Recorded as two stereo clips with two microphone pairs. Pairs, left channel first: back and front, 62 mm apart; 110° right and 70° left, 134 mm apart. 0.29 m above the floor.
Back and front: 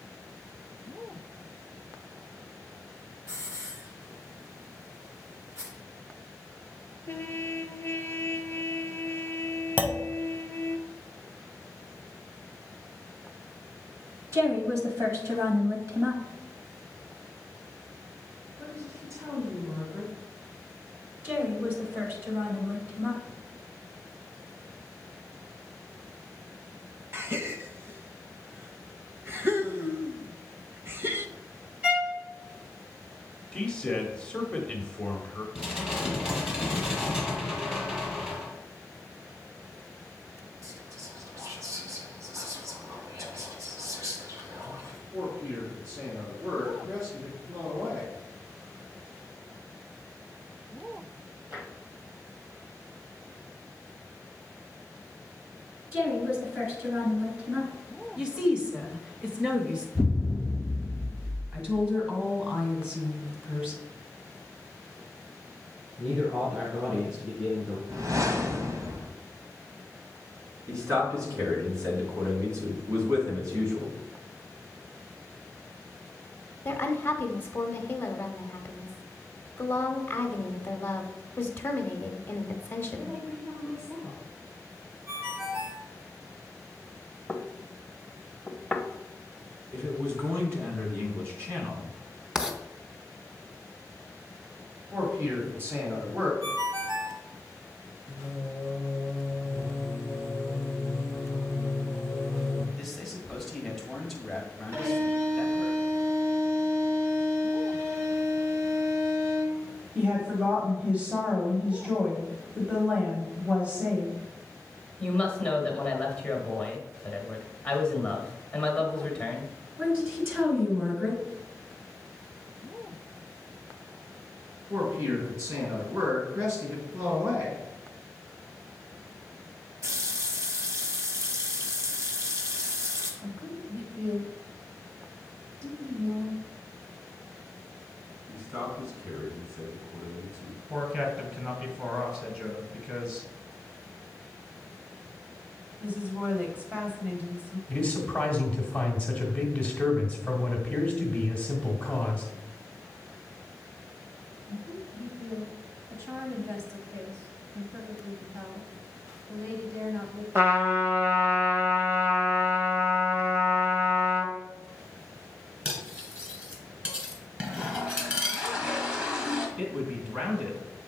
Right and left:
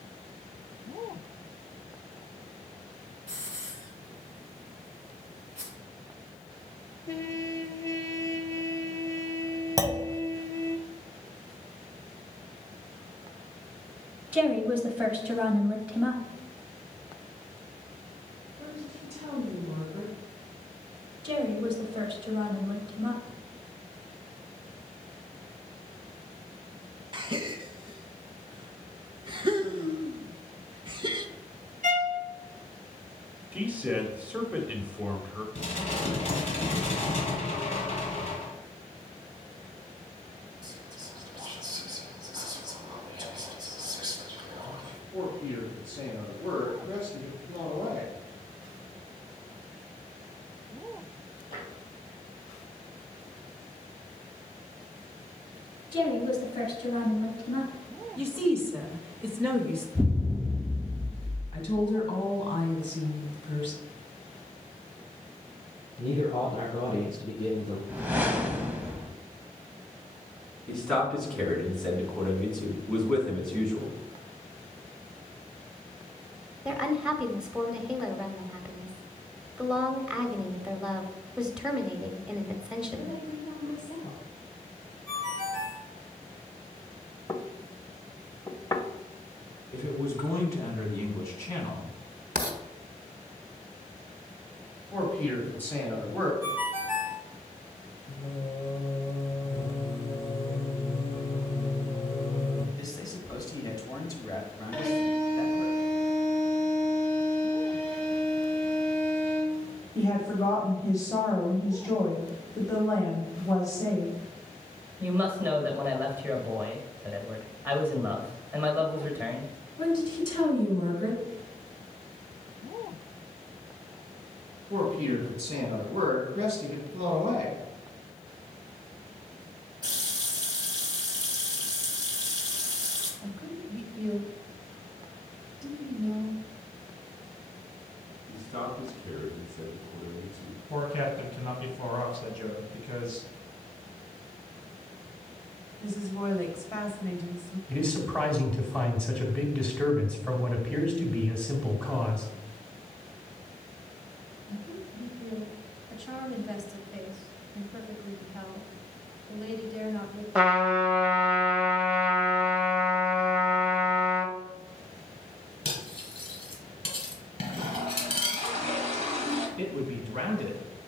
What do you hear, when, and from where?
3.3 s a hiss: 35° left, 2 m
7.1 s a trumpet: 165° right, 0.6 m
9.8 s a clunk: 20° left, 0.5 m
14.3 s a woman speaking: 10° right, 1.7 m
18.6 s a woman speaking: 35° left, 2.5 m
21.2 s a woman speaking: 40° left, 1.9 m
27.1 s a gasp: 25° left, 0.6 m
31.8 s a violin: 60° left, 1.7 m
33.5 s a man speaking: 135° left, 1.1 m
35.5 s dishes clattering: 75° right, 1.8 m
40.6 s whispering: 15° left, 2.0 m
45.1 s a man speaking: 40° right, 4 m
51.5 s tapping: 60° right, 3 m
55.9 s a woman speaking: 55° right, 4 m
58.2 s a woman speaking: 30° left, 1.2 m
60.0 s an explosion: straight ahead, 1.3 m
61.5 s a woman speaking: 65° right, 2.5 m
66.0 s a man speaking: 65° right, 3 m
67.9 s a whoosh: 10° right, 0.9 m
70.7 s a man speaking: 30° right, 3 m
76.7 s a woman speaking: 150° left, 1.0 m
82.9 s a woman speaking: 60° right, 1.9 m
85.1 s a ringtone: 45° right, 3.5 m
87.3 s knocking: 125° right, 0.7 m
89.7 s a man speaking: 45° right, 2.5 m
92.3 s writing: 80° left, 0.8 m
94.9 s a man speaking: 40° right, 2 m
96.4 s a ringtone: 10° right, 1.4 m
98.1 s singing: 125° right, 1.0 m
102.8 s a man speaking: 95° right, 1.6 m
104.7 s a violin: 35° right, 2 m
110.0 s a woman speaking: 60° right, 1.2 m
115.0 s a woman speaking: 130° left, 1.5 m
119.8 s a woman speaking: 60° right, 3 m
124.7 s a man speaking: 30° left, 3 m
129.8 s a running tap: 15° left, 1.2 m
133.2 s a woman speaking: 15° right, 1.7 m
138.3 s a man speaking: 40° left, 2.5 m
140.7 s a man speaking: 65° right, 2.5 m
145.8 s a woman speaking: 55° right, 1.2 m
147.7 s a man speaking: 170° right, 1.5 m
154.5 s a woman speaking: 50° right, 2 m
155.9 s a woman speaking: 20° right, 1.7 m
160.3 s a trumpet: 10° right, 1.2 m
165.7 s cutlery clinking: 70° right, 1.9 m
167.5 s a toilet flushing: 55° left, 1.9 m
169.6 s a man speaking: 55° left, 2.5 m